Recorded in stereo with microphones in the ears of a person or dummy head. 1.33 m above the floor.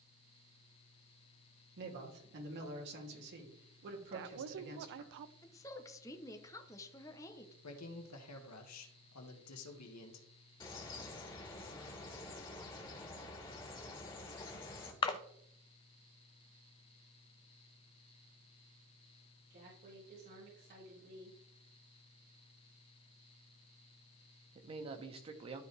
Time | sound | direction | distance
1.8 | a man speaking | 70° right (ahead or behind) | 3 m
4.0 | a woman speaking | 70° right (ahead or behind) | 0.7 m
5.4 | a woman speaking | 15° left (ahead or behind) | 0.9 m
7.6 | a man speaking | 85° left | 1.5 m
10.6 | a bird | 20° left (ahead or behind) | 2.5 m
15.0 | a splash | 25° left (ahead or behind) | 0.5 m
19.5 | a woman speaking | 60° right (ahead or behind) | 3.5 m
24.6 | a man speaking | 25° right (ahead or behind) | 1.0 m